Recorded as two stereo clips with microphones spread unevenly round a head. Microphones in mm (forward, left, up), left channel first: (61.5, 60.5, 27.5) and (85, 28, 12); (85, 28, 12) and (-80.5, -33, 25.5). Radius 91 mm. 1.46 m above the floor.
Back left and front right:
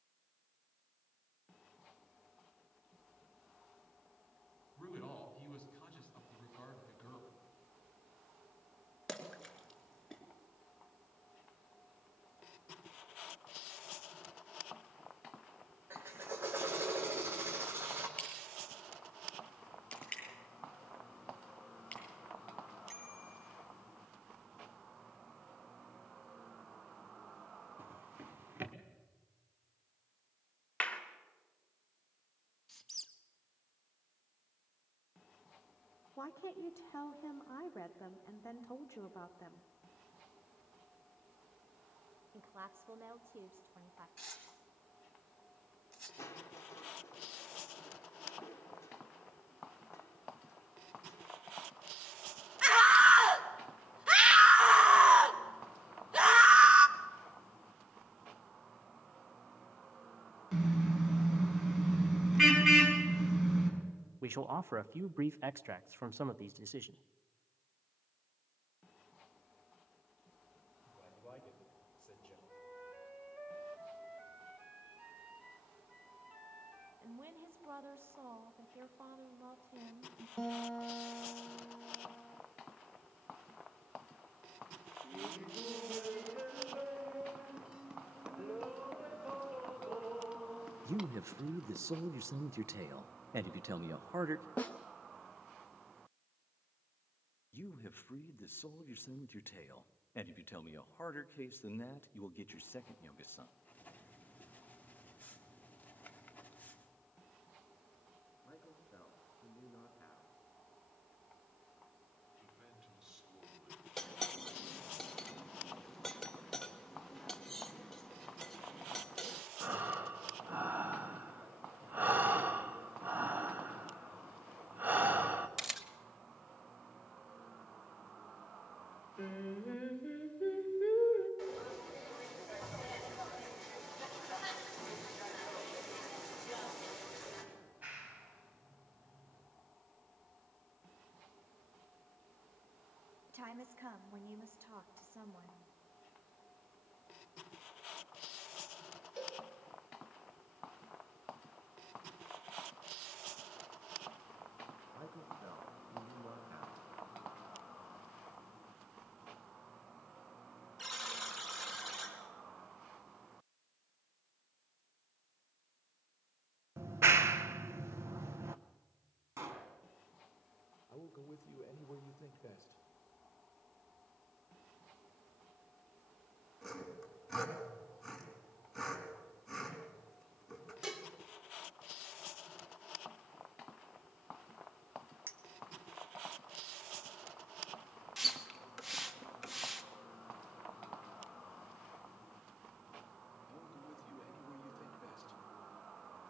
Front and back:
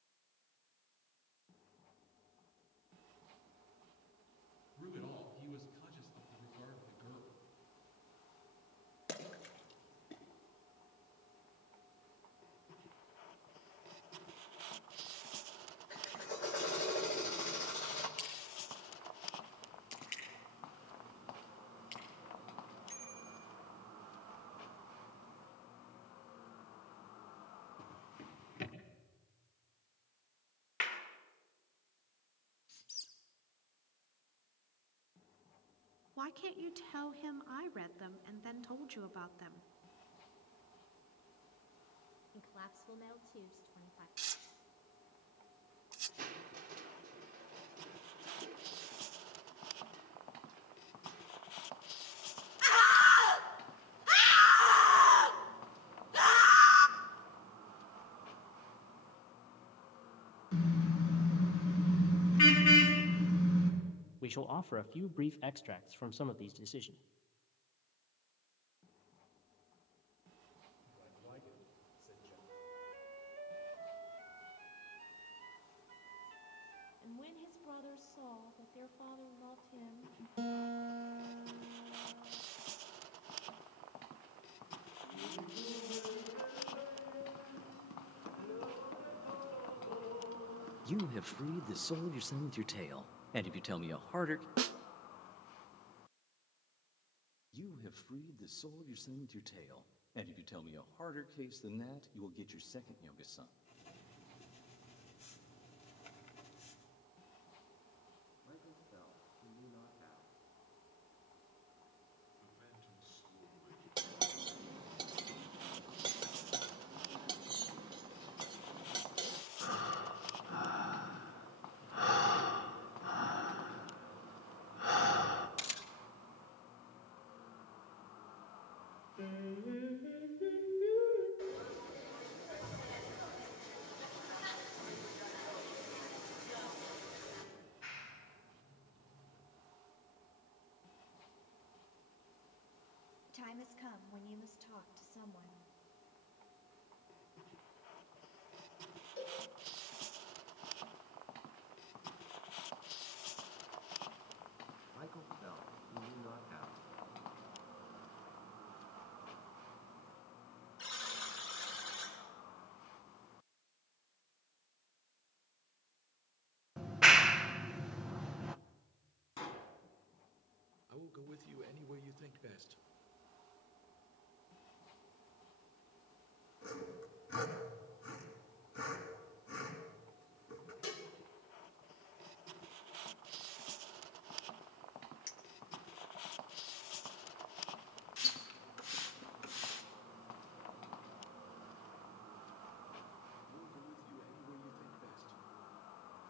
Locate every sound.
4.8 s a man speaking: 65° left, 6 m
9.1 s a splash: 50° left, 4 m
15.9 s a drill: 30° right, 3.5 m
18.2 s a crack: 70° left, 9.5 m
22.9 s a bicycle bell: 30° left, 9 m
27.8 s a drawer: 15° right, 1.4 m
30.8 s a clap: 70° left, 2.5 m
32.7 s a squeak: 55° left, 1.6 m
36.2 s a woman speaking: 170° right, 0.8 m
42.3 s a woman speaking: 20° right, 0.7 m
44.2 s tearing paper: 150° right, 1.4 m
46.2 s crushing: 155° left, 0.7 m
52.6 s a scream: 15° left, 2.0 m
60.5 s a car horn: 30° left, 6.5 m
64.2 s a man speaking: 40° right, 0.5 m
70.8 s a man speaking: 55° left, 7 m
72.5 s a flute: 150° right, 1.2 m
77.0 s a woman speaking: 30° right, 1.6 m
80.4 s a guitar: 170° left, 1.5 m
85.0 s laughter: 20° left, 1.7 m
90.8 s a man speaking: 75° right, 0.6 m
94.6 s a snare drum: 155° right, 0.5 m
97.5 s a man speaking: 85° left, 0.8 m
103.6 s writing: 75° left, 1.6 m
108.4 s a man speaking: 85° left, 2.5 m
112.4 s a man speaking: 20° left, 5.5 m
114.0 s cutlery clinking: 165° left, 0.6 m
119.6 s breathing: 5° right, 1.5 m
125.6 s a camera shutter: 55° left, 1.4 m
129.2 s singing: 70° left, 2.5 m
131.4 s frying: 40° left, 6 m
137.5 s a clap: straight ahead, 8 m
143.3 s a woman speaking: 30° right, 1.9 m
149.2 s a cowbell: 15° left, 6.5 m
154.9 s a man speaking: 60° right, 1.9 m
160.8 s a buzzer: 40° left, 5.5 m
166.8 s a clap: 80° right, 0.5 m
169.4 s a pop: 40° right, 4 m
170.9 s a man speaking: 175° left, 0.8 m
176.6 s sawing: 45° left, 5 m
180.8 s dishes clattering: 30° left, 3 m
185.3 s a clink: 20° right, 1.3 m
188.2 s a splash: 35° left, 1.8 m
193.5 s a man speaking: 45° left, 3 m